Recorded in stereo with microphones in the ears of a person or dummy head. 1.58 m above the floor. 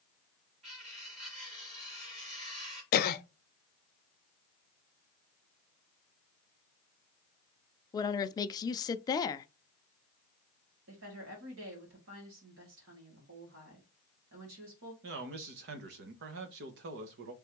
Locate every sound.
0.6 s cutlery clinking: 45° right (ahead or behind), 1.8 m
2.9 s a cough: 60° left (ahead or behind), 0.7 m
7.9 s a woman speaking: 25° left (ahead or behind), 0.5 m
10.9 s a woman speaking: 75° right (ahead or behind), 2 m
15.0 s a man speaking: 60° right (ahead or behind), 1.0 m